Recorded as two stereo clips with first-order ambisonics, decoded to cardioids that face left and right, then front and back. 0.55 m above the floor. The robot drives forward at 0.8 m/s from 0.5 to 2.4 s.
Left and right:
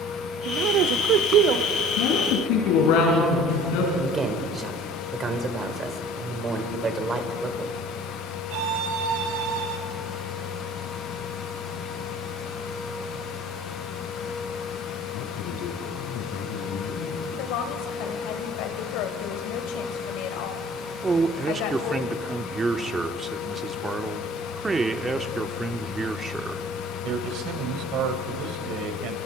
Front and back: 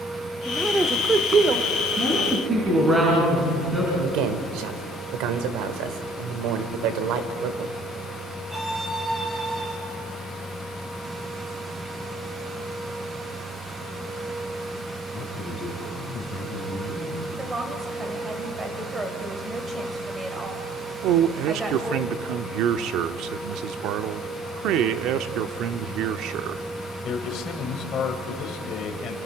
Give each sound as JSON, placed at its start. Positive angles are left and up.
{"t": 0.5, "sound": "a man speaking", "azimuth_deg": -90, "distance_m": 1.4}
{"t": 2.0, "sound": "a woman speaking", "azimuth_deg": 95, "distance_m": 5.5}
{"t": 3.9, "sound": "a man speaking", "azimuth_deg": -160, "distance_m": 1.9}
{"t": 8.5, "sound": "a violin", "azimuth_deg": -100, "distance_m": 2.5}
{"t": 15.1, "sound": "a man speaking", "azimuth_deg": 70, "distance_m": 4.5}
{"t": 17.4, "sound": "a woman speaking", "azimuth_deg": 100, "distance_m": 2.5}
{"t": 21.0, "sound": "a man speaking", "azimuth_deg": -165, "distance_m": 0.9}
{"t": 27.0, "sound": "a man speaking", "azimuth_deg": -60, "distance_m": 3.0}